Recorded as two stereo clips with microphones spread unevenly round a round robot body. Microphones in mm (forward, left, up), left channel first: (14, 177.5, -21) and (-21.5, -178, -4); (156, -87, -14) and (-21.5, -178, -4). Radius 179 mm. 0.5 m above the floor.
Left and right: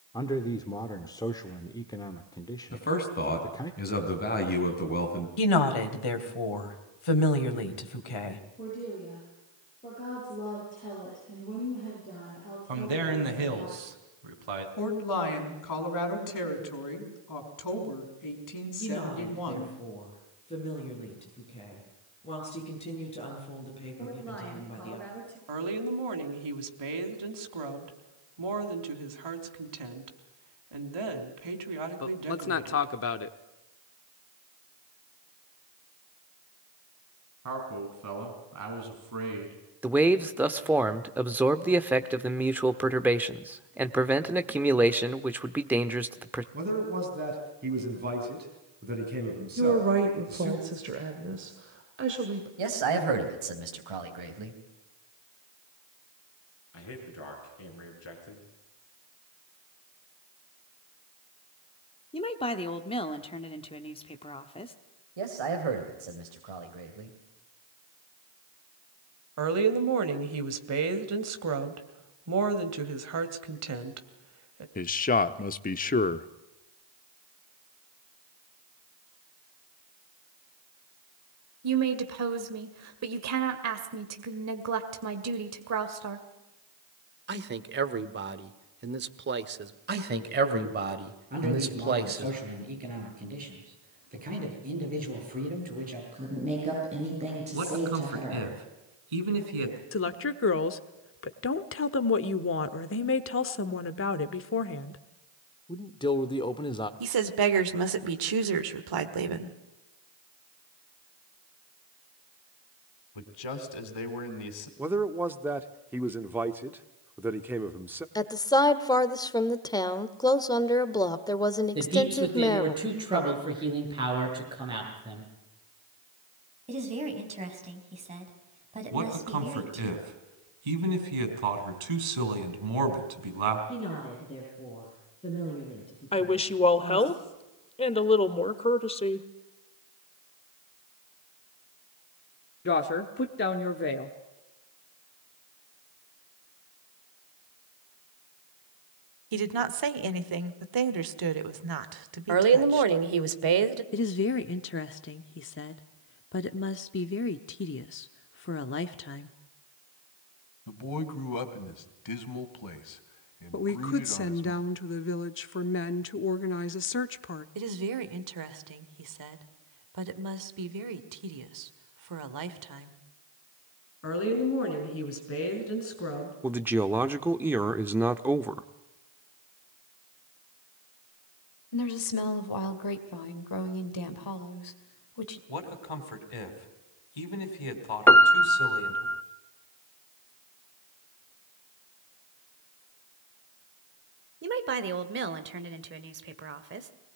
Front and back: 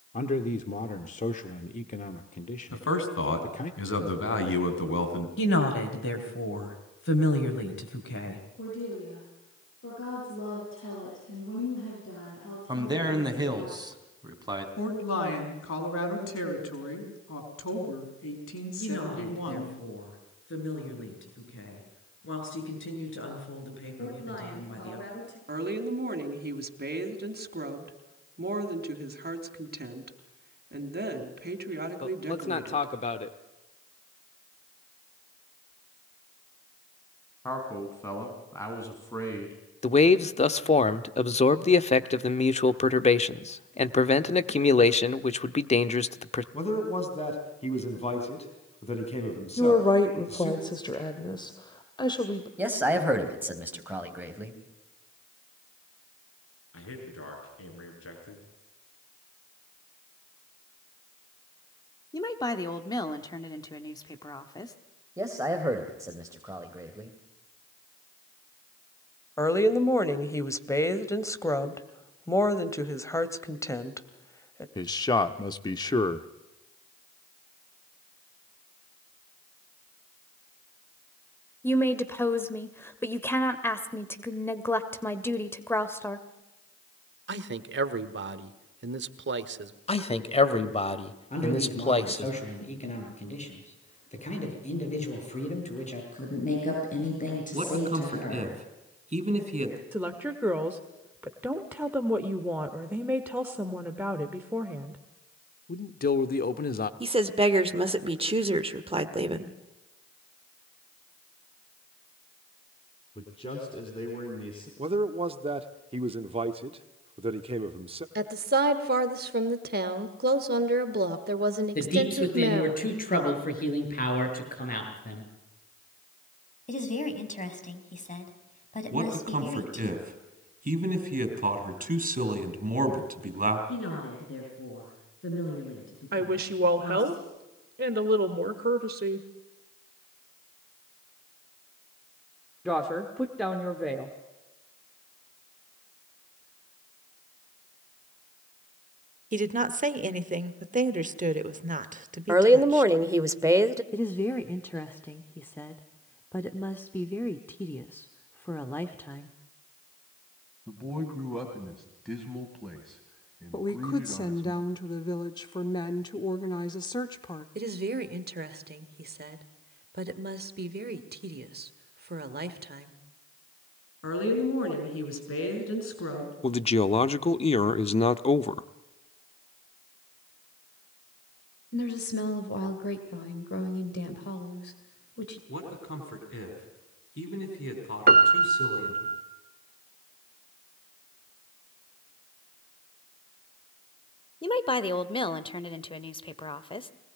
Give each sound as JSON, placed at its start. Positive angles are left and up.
{"t": 0.1, "sound": "a man speaking", "azimuth_deg": 15, "distance_m": 1.4}
{"t": 2.7, "sound": "a man speaking", "azimuth_deg": 20, "distance_m": 4.0}
{"t": 5.4, "sound": "a woman speaking", "azimuth_deg": 70, "distance_m": 3.0}
{"t": 8.6, "sound": "a woman speaking", "azimuth_deg": 15, "distance_m": 9.5}
{"t": 12.7, "sound": "a man speaking", "azimuth_deg": -85, "distance_m": 4.5}
{"t": 14.8, "sound": "a woman speaking", "azimuth_deg": 50, "distance_m": 5.5}
{"t": 18.8, "sound": "a woman speaking", "azimuth_deg": 10, "distance_m": 9.0}
{"t": 24.0, "sound": "a woman speaking", "azimuth_deg": 0, "distance_m": 9.0}
{"t": 25.5, "sound": "a woman speaking", "azimuth_deg": -115, "distance_m": 3.5}
{"t": 32.0, "sound": "a man speaking", "azimuth_deg": 65, "distance_m": 1.1}
{"t": 37.5, "sound": "a man speaking", "azimuth_deg": -50, "distance_m": 4.5}
{"t": 39.8, "sound": "a man speaking", "azimuth_deg": -10, "distance_m": 1.0}
{"t": 46.5, "sound": "a man speaking", "azimuth_deg": -30, "distance_m": 4.0}
{"t": 49.6, "sound": "a woman speaking", "azimuth_deg": -40, "distance_m": 2.5}
{"t": 52.6, "sound": "a man speaking", "azimuth_deg": -70, "distance_m": 3.5}
{"t": 56.7, "sound": "a man speaking", "azimuth_deg": 30, "distance_m": 6.0}
{"t": 62.1, "sound": "a woman speaking", "azimuth_deg": 50, "distance_m": 1.3}
{"t": 65.2, "sound": "a man speaking", "azimuth_deg": -80, "distance_m": 3.0}
{"t": 69.4, "sound": "a woman speaking", "azimuth_deg": -45, "distance_m": 2.5}
{"t": 74.8, "sound": "a man speaking", "azimuth_deg": 65, "distance_m": 0.7}
{"t": 81.6, "sound": "a woman speaking", "azimuth_deg": -50, "distance_m": 1.8}
{"t": 87.3, "sound": "a man speaking", "azimuth_deg": -155, "distance_m": 1.5}
{"t": 89.9, "sound": "a man speaking", "azimuth_deg": -30, "distance_m": 1.9}
{"t": 91.3, "sound": "a man speaking", "azimuth_deg": -25, "distance_m": 9.5}
{"t": 96.1, "sound": "a woman speaking", "azimuth_deg": -25, "distance_m": 7.5}
{"t": 97.5, "sound": "a man speaking", "azimuth_deg": -95, "distance_m": 6.5}
{"t": 99.9, "sound": "a woman speaking", "azimuth_deg": 125, "distance_m": 1.2}
{"t": 105.7, "sound": "a man speaking", "azimuth_deg": 15, "distance_m": 1.1}
{"t": 107.0, "sound": "a woman speaking", "azimuth_deg": -95, "distance_m": 1.7}
{"t": 113.2, "sound": "a man speaking", "azimuth_deg": 100, "distance_m": 3.0}
{"t": 114.8, "sound": "a man speaking", "azimuth_deg": 180, "distance_m": 1.1}
{"t": 118.2, "sound": "a woman speaking", "azimuth_deg": 160, "distance_m": 1.3}
{"t": 121.8, "sound": "a man speaking", "azimuth_deg": -20, "distance_m": 7.0}
{"t": 126.7, "sound": "a woman speaking", "azimuth_deg": -25, "distance_m": 4.5}
{"t": 128.9, "sound": "a man speaking", "azimuth_deg": -105, "distance_m": 5.0}
{"t": 133.7, "sound": "a woman speaking", "azimuth_deg": 10, "distance_m": 6.0}
{"t": 136.1, "sound": "a woman speaking", "azimuth_deg": 155, "distance_m": 1.3}
{"t": 142.7, "sound": "a woman speaking", "azimuth_deg": 115, "distance_m": 1.1}
{"t": 149.3, "sound": "a woman speaking", "azimuth_deg": -110, "distance_m": 1.7}
{"t": 152.3, "sound": "a woman speaking", "azimuth_deg": -80, "distance_m": 1.8}
{"t": 153.9, "sound": "a woman speaking", "azimuth_deg": 95, "distance_m": 0.7}
{"t": 160.7, "sound": "a man speaking", "azimuth_deg": 115, "distance_m": 2.5}
{"t": 163.5, "sound": "a woman speaking", "azimuth_deg": 75, "distance_m": 0.8}
{"t": 167.6, "sound": "a woman speaking", "azimuth_deg": -125, "distance_m": 1.8}
{"t": 174.0, "sound": "a woman speaking", "azimuth_deg": 30, "distance_m": 5.0}
{"t": 176.4, "sound": "a man speaking", "azimuth_deg": -10, "distance_m": 0.8}
{"t": 181.7, "sound": "a woman speaking", "azimuth_deg": 65, "distance_m": 2.5}
{"t": 185.5, "sound": "a man speaking", "azimuth_deg": 80, "distance_m": 3.5}
{"t": 188.1, "sound": "a piano", "azimuth_deg": 165, "distance_m": 0.7}
{"t": 194.4, "sound": "a woman speaking", "azimuth_deg": -35, "distance_m": 1.6}